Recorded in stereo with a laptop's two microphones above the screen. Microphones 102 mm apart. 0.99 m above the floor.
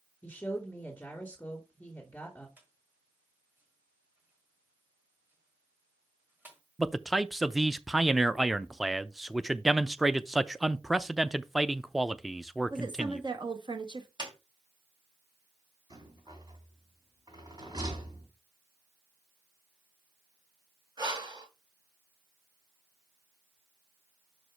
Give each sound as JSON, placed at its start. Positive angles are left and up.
{"t": 0.2, "sound": "a woman speaking", "side_deg": 15, "distance_m": 1.8}
{"t": 2.6, "sound": "a squeak", "side_deg": -20, "distance_m": 1.4}
{"t": 6.8, "sound": "a man speaking", "side_deg": 0, "distance_m": 0.5}
{"t": 12.7, "sound": "a woman speaking", "side_deg": -50, "distance_m": 1.8}
{"t": 14.2, "sound": "a squeak", "side_deg": -45, "distance_m": 2.5}
{"t": 15.9, "sound": "a rattle", "side_deg": -40, "distance_m": 3.0}
{"t": 21.0, "sound": "breathing", "side_deg": -45, "distance_m": 1.9}